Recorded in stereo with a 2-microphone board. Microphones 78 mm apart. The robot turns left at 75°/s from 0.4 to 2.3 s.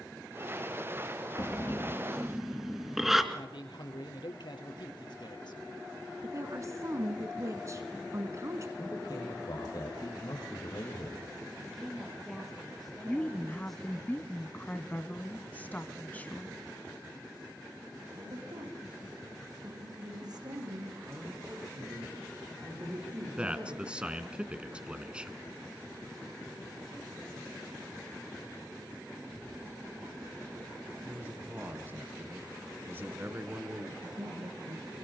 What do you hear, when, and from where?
1.4 s breathing: 45° left (ahead or behind), 2.5 m; by 3.2 s 5° right (ahead or behind), 2.5 m
3.3 s a man speaking: 70° left (ahead or behind), 3.5 m
6.2 s a woman speaking: 40° right (ahead or behind), 1.9 m
8.8 s a man speaking: 55° left (ahead or behind), 6 m
11.6 s a woman speaking: 5° left (ahead or behind), 4.5 m
13.0 s a woman speaking: 20° left (ahead or behind), 1.2 m
18.1 s a woman speaking: 60° right (ahead or behind), 8 m
21.1 s a man speaking: 35° right (ahead or behind), 8 m
23.4 s a man speaking: 15° right (ahead or behind), 2 m
29.2 s a child speaking: 45° left (ahead or behind), 8 m
31.1 s a man speaking: 30° right (ahead or behind), 2.5 m
34.0 s a man speaking: 65° right (ahead or behind), 4 m